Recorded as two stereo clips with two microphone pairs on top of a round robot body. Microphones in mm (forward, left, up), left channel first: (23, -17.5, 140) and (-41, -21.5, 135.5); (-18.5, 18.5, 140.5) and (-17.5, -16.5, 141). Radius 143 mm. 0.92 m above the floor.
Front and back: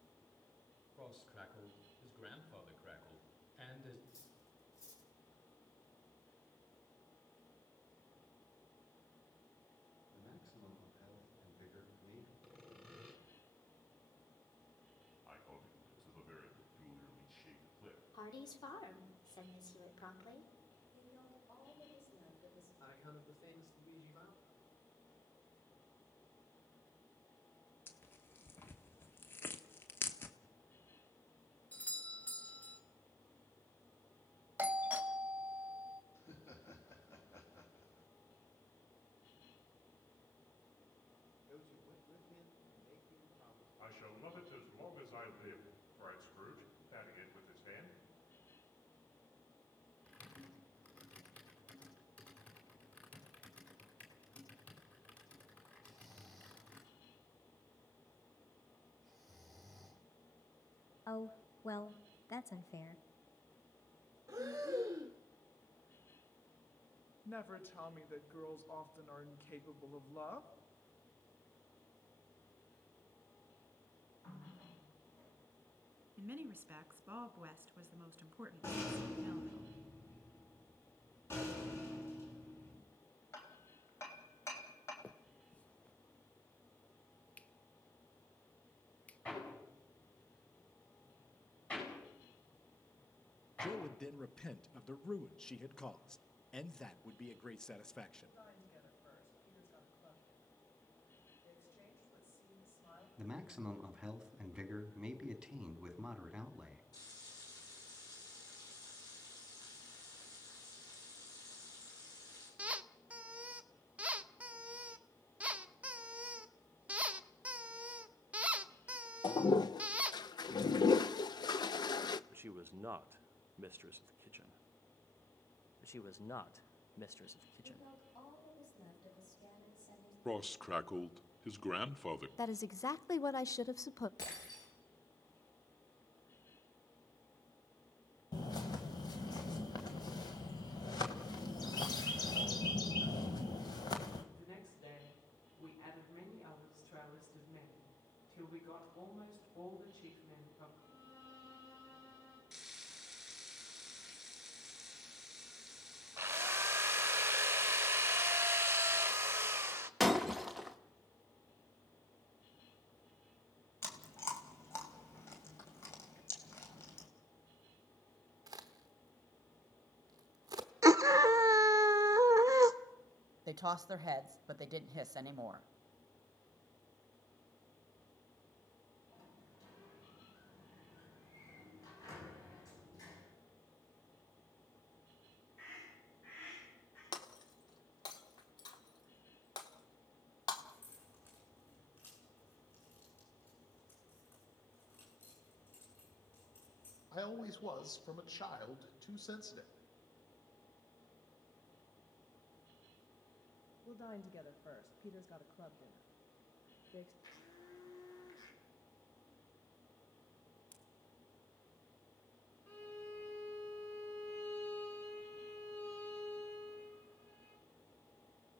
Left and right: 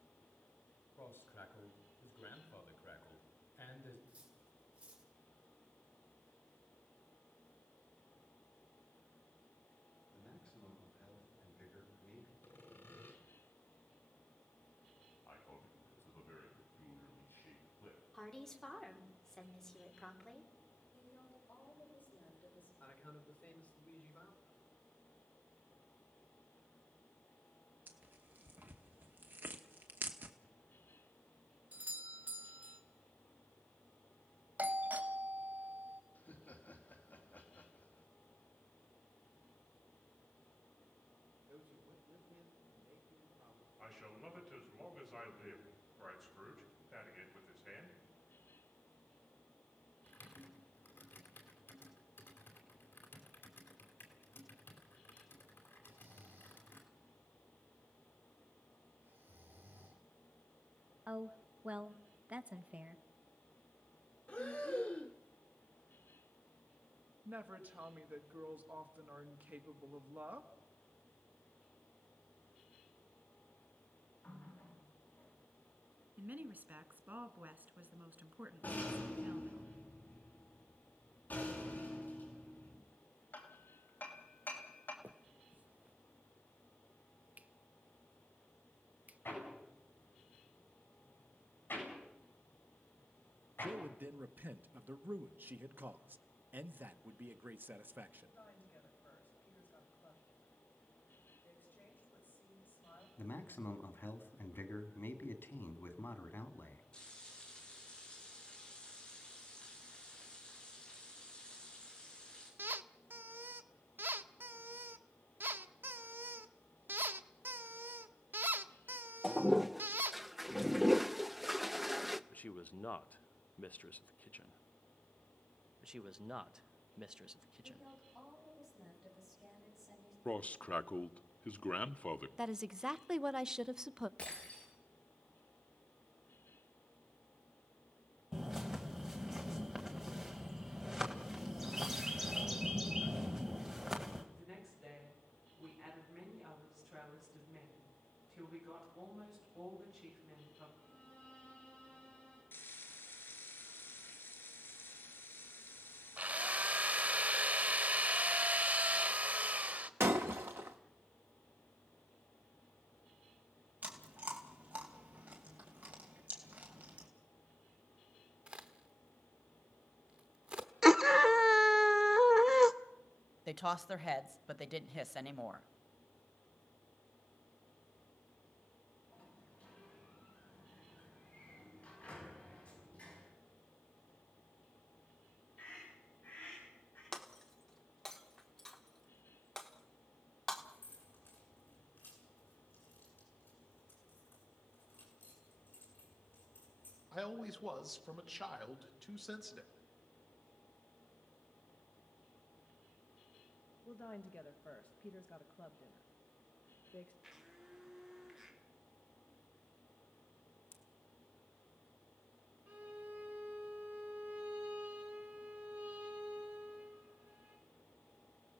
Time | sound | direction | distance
1.0 | a man speaking | 85° left | 3.5 m
4.1 | cutlery clinking | 40° right | 4.5 m
10.1 | a man speaking | 25° left | 8 m
12.4 | sawing | 85° left | 3 m
15.3 | a man speaking | 90° left | 7 m
18.1 | a woman speaking | 10° left | 3 m
20.9 | a woman speaking | 55° left | 5.5 m
22.8 | a man speaking | 40° left | 3 m
27.9 | tearing paper | 55° right | 1.0 m
31.7 | a doorbell | 60° right | 2 m
34.6 | a doorbell | 115° right | 1.6 m
36.1 | laughter | 55° left | 2.5 m
41.5 | a man speaking | 55° right | 4 m
43.8 | a man speaking | straight ahead | 6.5 m
50.1 | typing on a keyboard | 75° left | 2.5 m
55.8 | snoring | 90° right | 3 m
61.1 | a woman speaking | 40° right | 1.1 m
64.3 | breathing | 130° left | 0.7 m
67.2 | a woman speaking | 55° right | 2 m
74.2 | a running tap | 55° left | 5.5 m
76.2 | a woman speaking | 120° right | 1.9 m
78.6 | a rattle | 55° left | 5 m
83.3 | hammering | 55° left | 2.5 m
85.0 | a finger snap | 65° right | 0.9 m
89.2 | hammering | 75° left | 8.5 m
93.6 | a man speaking | 80° right | 1.1 m
98.2 | a woman speaking | 60° left | 5.5 m
103.2 | a man speaking | 105° left | 1.8 m
106.9 | frying | 25° left | 9 m
112.6 | a squeak | 105° right | 0.9 m
119.2 | a toilet flushing | 5° right | 0.6 m
122.3 | a man speaking | 130° left | 0.6 m
125.8 | a man speaking | 25° right | 1.0 m
127.6 | a woman speaking | 10° right | 8 m
130.2 | a man speaking | 95° left | 1.0 m
132.4 | a woman speaking | 20° right | 0.6 m
134.2 | breaking glass | 30° left | 7 m
138.3 | a bird | 15° right | 1.4 m
144.3 | a woman speaking | 5° right | 7 m
150.8 | a violin | 35° left | 6.5 m
152.5 | frying | 95° left | 3 m
156.2 | a drill | 130° right | 1.1 m
160.0 | breaking glass | 85° right | 0.7 m
163.8 | chewing | 45° right | 2 m
168.5 | a crack | 145° right | 0.7 m
170.8 | a scream | 160° right | 0.8 m
173.5 | a woman speaking | straight behind | 0.8 m
179.1 | a sliding door | 35° left | 7.5 m
185.6 | a scream | 60° left | 9 m
187.1 | breaking glass | 10° left | 1.2 m
190.6 | keys jangling | 65° left | 7 m
197.1 | a man speaking | 5° right | 2 m
203.8 | a woman speaking | 45° left | 0.9 m
207.2 | a blender | 15° right | 3 m
210.7 | a pop | 70° left | 0.9 m
212.7 | a violin | 55° right | 3.5 m